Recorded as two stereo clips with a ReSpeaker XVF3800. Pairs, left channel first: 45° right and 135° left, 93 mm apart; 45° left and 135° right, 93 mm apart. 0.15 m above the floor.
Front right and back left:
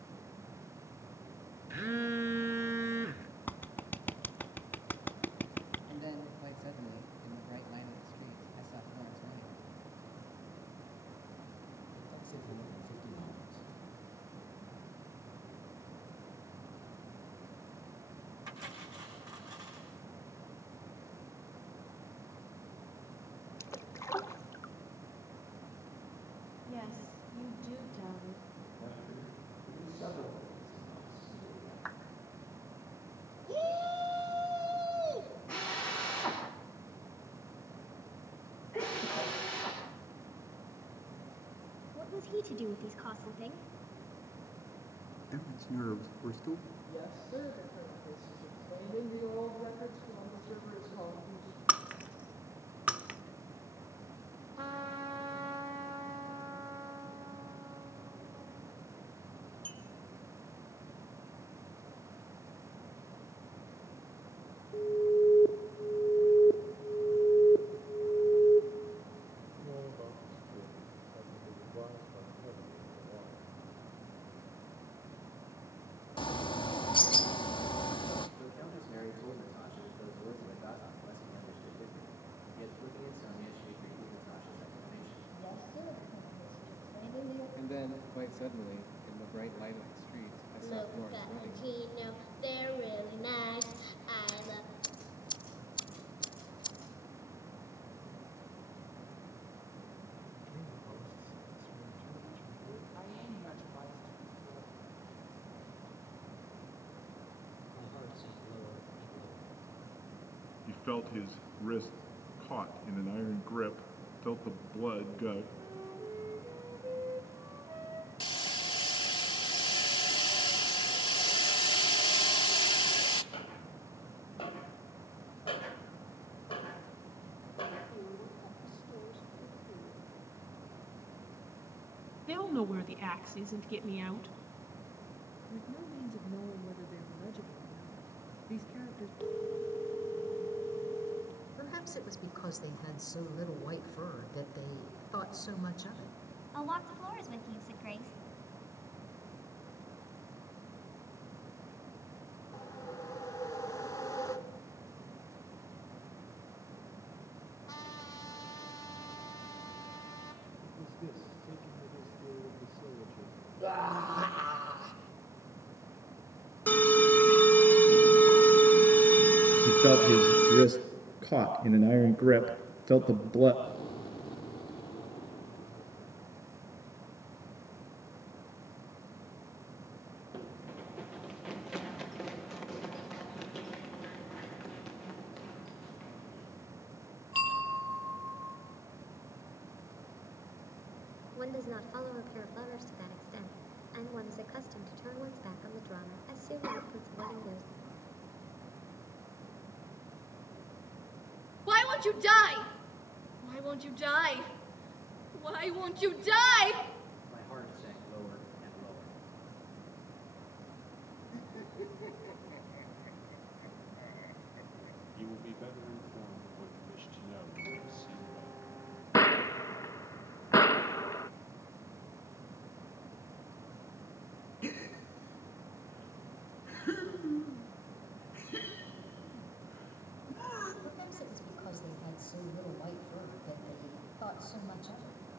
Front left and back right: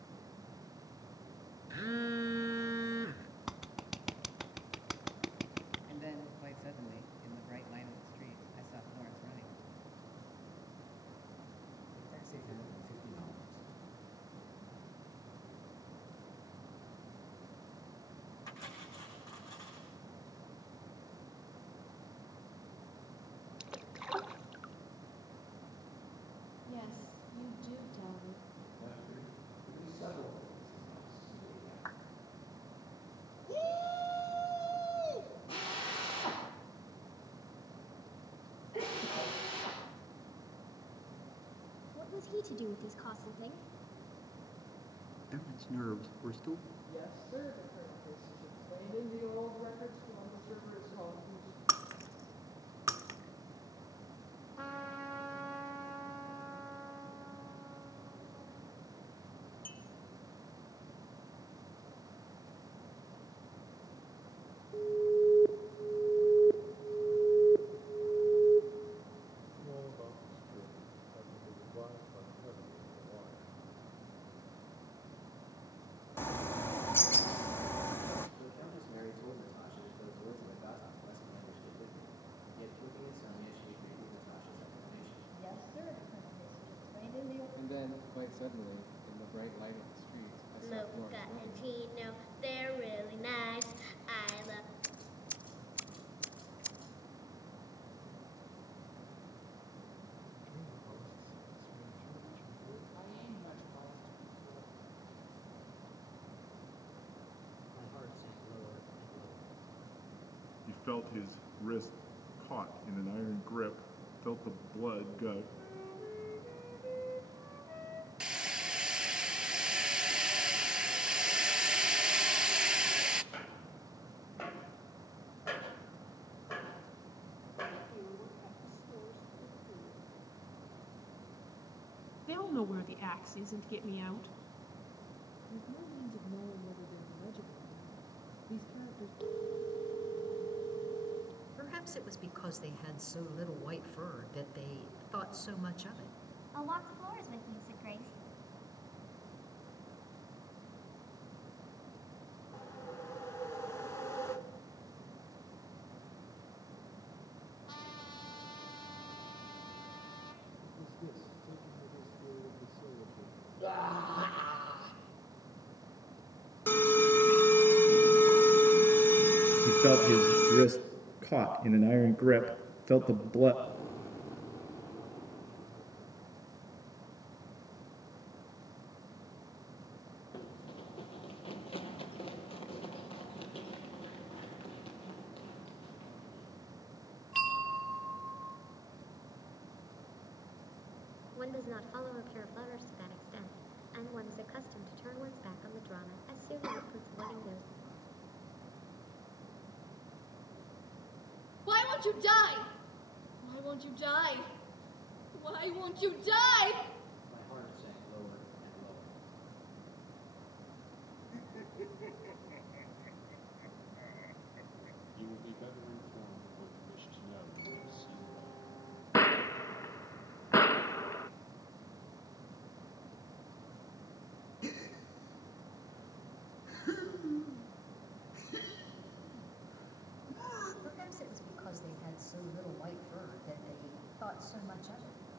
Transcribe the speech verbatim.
And then, quite suddenly, in the bright light of the street, I saw Florence Remington. That's it, one hundred fifty dollars. Yes, you do, David. There's several things. What was he to do with these costly things? Everett's nerves, Bristol. Yes, sir. The current case is explained in the old records. Columbus River is called Fuji. And then, quite suddenly, in the bright light of the street, I saw Florence Remington. Look, they're really nice. I love. Dream posts, swing truly chocolate. I am here to buy something for you. My heart sank lower and lower. He felt his wrist caught in an iron grip, felt the blood gush. They'll know where the axe is and get me out. There's no means of knowing whether they're legible or not. These characters... Perhaps it was because they had so little white fur that they thought so much of it. I'll walk the floors with you, said Grace. It was this, taken with his tour of Victoria Children. He felt his wrist caught in an iron grip, felt the blood. One does not follow a pair of lovers to that extent, and one is accustomed to turn one's back on the drama as soon as it puts wedding news. Why won't you die? Why won't you die? Why won't you die? My heart sank lower and lower. You will be better informed of what you wish to know when you see them. Perhaps it was because they had so little white fur that they thought so much of it.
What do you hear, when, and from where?
1.7 s a phone buzzing: straight behind, 1.0 m
3.5 s a clap: 50° right, 0.9 m
5.9 s a man speaking: 155° left, 3.5 m
11.9 s a man speaking: 25° right, 6.5 m
18.5 s cutlery clinking: 90° left, 7 m
23.6 s a splash: 60° right, 0.7 m
26.7 s a woman speaking: 65° left, 6 m
28.8 s a man speaking: 20° left, 8 m
31.9 s a clap: 30° left, 1.5 m
33.5 s a shout: 95° left, 4.5 m
35.5 s a drill: 35° left, 8.5 m
38.7 s a sneeze: 30° left, 8.5 m
42.0 s a woman speaking: 75° left, 2 m
45.3 s a man speaking: 30° right, 1.3 m
46.8 s a woman speaking: 10° left, 9 m
51.7 s breaking glass: 160° right, 0.7 m
54.6 s a trumpet: 115° left, 6.5 m
59.6 s a clink: 115° left, 2.5 m
64.7 s an alarm: 25° right, 1.5 m
69.5 s a man speaking: 145° left, 3.5 m
76.2 s a bird: 25° right, 1.3 m
78.4 s a man speaking: 25° left, 9.5 m
85.3 s a woman speaking: 35° right, 3 m
87.6 s a man speaking: 10° left, 3.5 m
90.6 s singing: 40° right, 2.5 m
93.6 s ticking: 30° right, 2.5 m
100.3 s a man speaking: 175° left, 1.8 m
103.0 s a woman speaking: 55° left, 7.5 m
107.7 s a man speaking: 15° right, 5.5 m
110.7 s a man speaking: 15° left, 1.2 m
115.5 s a flute: 110° left, 3.5 m
118.2 s hammering: 55° right, 0.8 m
123.3 s footsteps: 25° right, 7 m; by 127.8 s 15° right, 11.5 m
127.9 s a woman speaking: 10° right, 5 m
132.3 s a woman speaking: 85° left, 1.7 m
135.5 s a woman speaking: 45° left, 2.5 m
139.2 s a phone ringing: 30° left, 2.5 m
141.6 s a woman speaking: 40° right, 2 m
146.5 s a woman speaking: 130° right, 1.6 m
152.5 s a whoosh: 5° right, 0.7 m
157.7 s a trumpet: 5° left, 2.5 m
160.6 s a man speaking: 55° left, 3 m
163.6 s a scream: 80° left, 4.5 m
166.7 s an alarm: 5° left, 0.8 m
169.7 s a man speaking: 170° left, 2.5 m
173.6 s an explosion: 10° right, 4.5 m
180.3 s running footsteps: 95° left, 0.6 m; by 186.6 s 40° left, 8 m
187.3 s a bell: 130° left, 4 m
191.3 s a woman speaking: 160° left, 1.9 m
196.6 s a cough: 160° left, 1.1 m
201.7 s a shout: 55° left, 2 m
207.3 s a man speaking: 40° left, 8.5 m
211.3 s laughter: 5° right, 3 m
215.2 s a man speaking: 70° left, 5 m
217.6 s a microwave: 70° left, 1.6 m
219.1 s a gunshot: straight ahead, 0.6 m
224.6 s a gasp: 10° left, 2 m
230.8 s a woman speaking: 25° right, 6 m